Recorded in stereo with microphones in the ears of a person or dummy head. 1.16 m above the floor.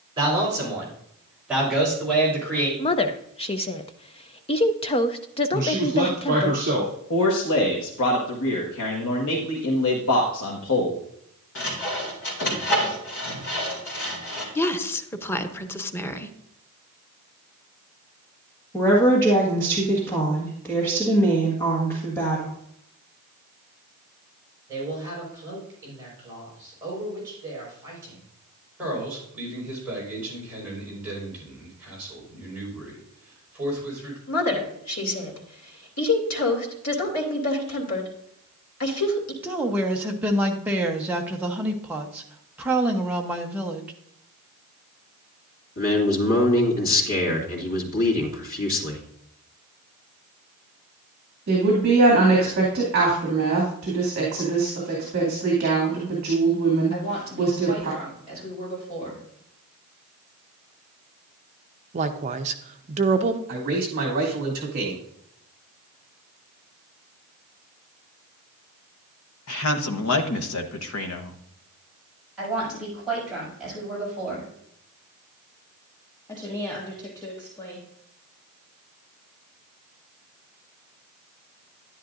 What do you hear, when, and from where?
0.2 s a man speaking: 20° right (ahead or behind), 3.5 m; by 2.7 s 10° left (ahead or behind), 3.5 m
2.8 s a woman speaking: 25° left (ahead or behind), 0.5 m
5.5 s a man speaking: 55° right (ahead or behind), 3 m
7.1 s a man speaking: 80° left, 1.4 m
11.6 s sawing: 70° left (ahead or behind), 2.5 m
14.6 s a woman speaking: 15° left (ahead or behind), 0.7 m
18.7 s a woman speaking: 15° left (ahead or behind), 1.7 m
24.7 s a man speaking: 15° right (ahead or behind), 5 m
28.8 s a man speaking: 10° right (ahead or behind), 4.5 m
34.3 s a woman speaking: 75° left (ahead or behind), 2.5 m
39.4 s a woman speaking: 5° right (ahead or behind), 0.9 m
45.8 s a man speaking: 80° left, 2.5 m
51.5 s a woman speaking: 45° right (ahead or behind), 2.5 m
56.9 s a woman speaking: 35° left (ahead or behind), 4.5 m
61.9 s a woman speaking: 35° right (ahead or behind), 0.6 m
63.5 s a man speaking: 50° right (ahead or behind), 2.5 m
69.5 s a woman speaking: 75° left (ahead or behind), 1.0 m
72.4 s a woman speaking: 5° right (ahead or behind), 6.5 m
76.3 s a woman speaking: 20° left (ahead or behind), 1.5 m